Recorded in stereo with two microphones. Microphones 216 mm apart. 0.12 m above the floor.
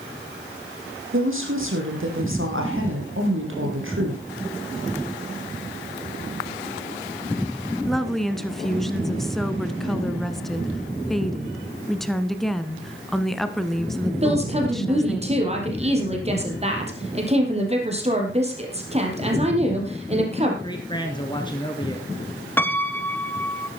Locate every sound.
1.1 s a woman speaking: 70° right (ahead or behind), 4.5 m
7.9 s a woman speaking: centre (ahead or behind), 1.1 m
14.2 s a woman speaking: 30° right (ahead or behind), 4 m
20.6 s a man speaking: 20° left (ahead or behind), 1.3 m
22.6 s a piano: 10° left (ahead or behind), 0.7 m